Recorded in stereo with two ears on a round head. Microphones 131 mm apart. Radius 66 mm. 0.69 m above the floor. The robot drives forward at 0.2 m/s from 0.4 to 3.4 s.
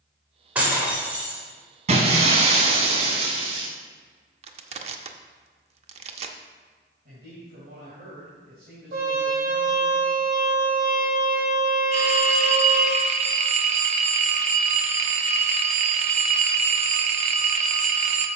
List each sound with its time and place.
0.6 s breaking glass: 10° right (ahead or behind), 1.6 m
1.9 s breaking glass: 50° right (ahead or behind), 1.5 m; by 3.7 s 40° right (ahead or behind), 1.7 m
4.4 s crushing: 45° right (ahead or behind), 0.6 m
7.0 s a man speaking: 65° right (ahead or behind), 2.5 m
8.9 s a trumpet: 75° right (ahead or behind), 1.9 m
11.9 s a phone ringing: 45° right (ahead or behind), 0.6 m